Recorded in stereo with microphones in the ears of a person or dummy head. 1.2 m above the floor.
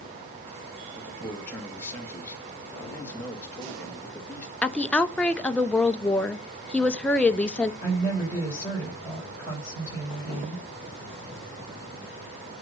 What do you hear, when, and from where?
0.9 s a man speaking: 10° left (ahead or behind), 2 m
4.6 s a woman speaking: 5° left (ahead or behind), 0.7 m
7.8 s a woman speaking: 15° left (ahead or behind), 4.5 m